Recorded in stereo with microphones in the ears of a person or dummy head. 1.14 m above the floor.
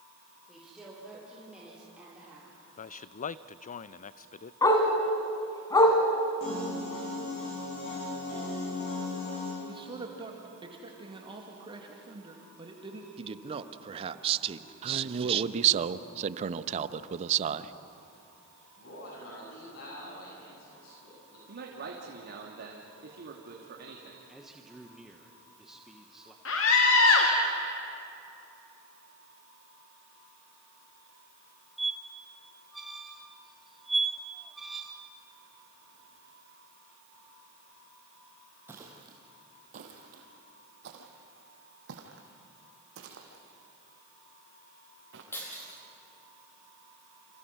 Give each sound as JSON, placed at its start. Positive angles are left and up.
{"t": 0.5, "sound": "a woman speaking", "side_deg": 0, "distance_m": 4.5}
{"t": 2.8, "sound": "a man speaking", "side_deg": 45, "distance_m": 0.5}
{"t": 4.6, "sound": "a dog barking", "side_deg": 25, "distance_m": 2.5}
{"t": 6.4, "sound": "a piano", "side_deg": 50, "distance_m": 7.0}
{"t": 9.6, "sound": "a man speaking", "side_deg": -20, "distance_m": 2.0}
{"t": 13.2, "sound": "a man speaking", "side_deg": -35, "distance_m": 1.2}
{"t": 14.8, "sound": "a man speaking", "side_deg": -40, "distance_m": 0.9}
{"t": 18.8, "sound": "a man speaking", "side_deg": 85, "distance_m": 9.0}
{"t": 21.5, "sound": "a man speaking", "side_deg": -55, "distance_m": 2.5}
{"t": 24.3, "sound": "a man speaking", "side_deg": -5, "distance_m": 1.1}
{"t": 26.4, "sound": "a scream", "side_deg": 75, "distance_m": 2.0}
{"t": 31.8, "sound": "a squeak", "side_deg": 0, "distance_m": 1.4}
{"t": 38.7, "sound": "footsteps", "side_deg": -10, "distance_m": 1.8}
{"t": 45.3, "sound": "breaking glass", "side_deg": 15, "distance_m": 8.5}